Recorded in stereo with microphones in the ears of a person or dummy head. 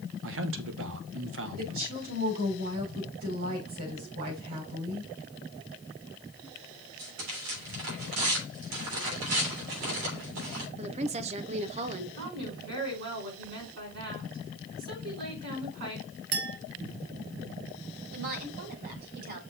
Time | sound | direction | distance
0.2 | a man speaking | 60° right (ahead or behind) | 1.0 m
1.6 | a woman speaking | 80° right | 4 m
7.0 | tearing paper | 85° right | 3.5 m
10.8 | a woman speaking | 30° right (ahead or behind) | 0.5 m
12.2 | a woman speaking | 55° right (ahead or behind) | 4.5 m
16.3 | a clink | 50° right (ahead or behind) | 0.7 m
18.1 | a woman speaking | 60° right (ahead or behind) | 2.5 m